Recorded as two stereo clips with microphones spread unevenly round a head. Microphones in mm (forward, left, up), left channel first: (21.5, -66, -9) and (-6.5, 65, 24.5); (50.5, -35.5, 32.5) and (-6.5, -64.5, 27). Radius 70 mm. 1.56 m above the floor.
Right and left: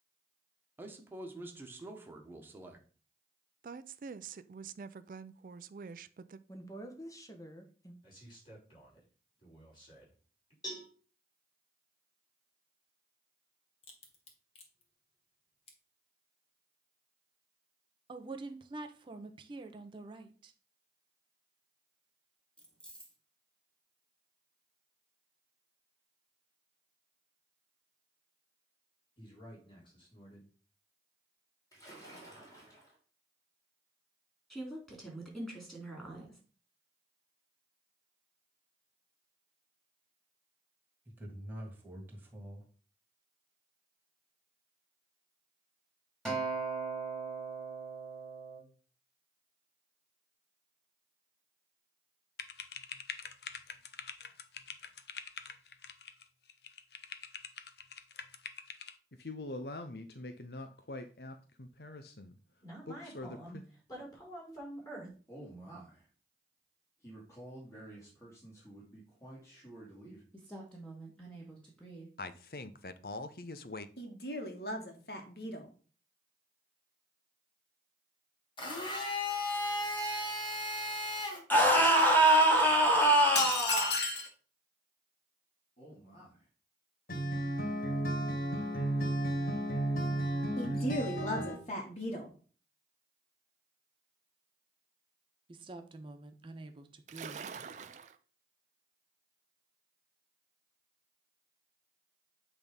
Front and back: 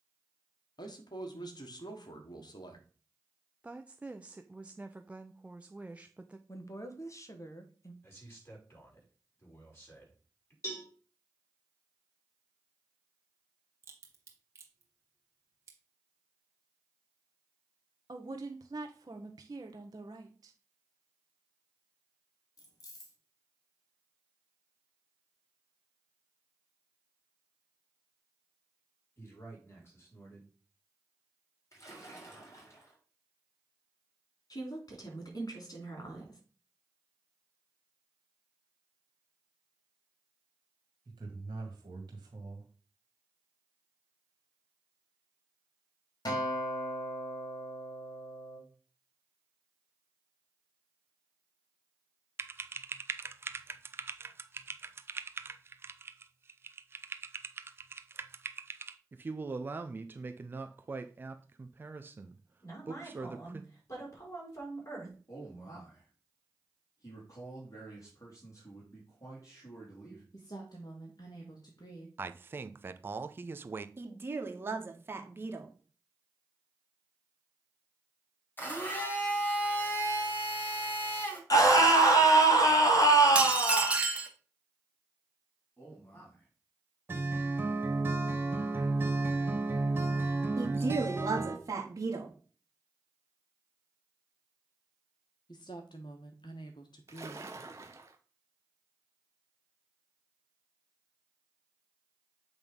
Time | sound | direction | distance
0.8 | a man speaking | 25° left | 1.4 m
3.6 | a woman speaking | 125° left | 0.5 m
6.5 | a woman speaking | 10° right | 1.4 m
8.0 | a man speaking | 20° right | 5.5 m
10.6 | a cowbell | 15° right | 5.5 m
13.8 | a crack | 130° right | 1.6 m
18.1 | a woman speaking | 160° left | 1.0 m
22.6 | keys jangling | 10° left | 1.6 m
29.2 | a man speaking | 20° right | 3.5 m
31.7 | a splash | 10° right | 3 m
34.5 | a woman speaking | 10° left | 3 m
41.0 | a man speaking | 175° left | 2 m
46.2 | a guitar | 10° left | 2.5 m
52.4 | typing on a keyboard | 100° right | 0.6 m
59.1 | a man speaking | 95° right | 0.6 m
62.6 | a woman speaking | 10° right | 5 m
65.3 | a man speaking | 5° right | 2.5 m
70.3 | a woman speaking | 10° left | 1.5 m
72.2 | a man speaking | 100° right | 0.6 m
74.0 | a woman speaking | 100° right | 1.6 m
78.6 | a blender | 20° right | 2 m
81.5 | a scream | straight ahead | 2 m
83.3 | dishes clattering | 80° right | 1.5 m
85.8 | a man speaking | 35° right | 4 m
87.1 | a guitar | 100° right | 1.8 m
90.6 | a woman speaking | 130° right | 1.6 m
95.5 | a woman speaking | 50° left | 1.0 m
97.1 | a splash | 145° left | 0.6 m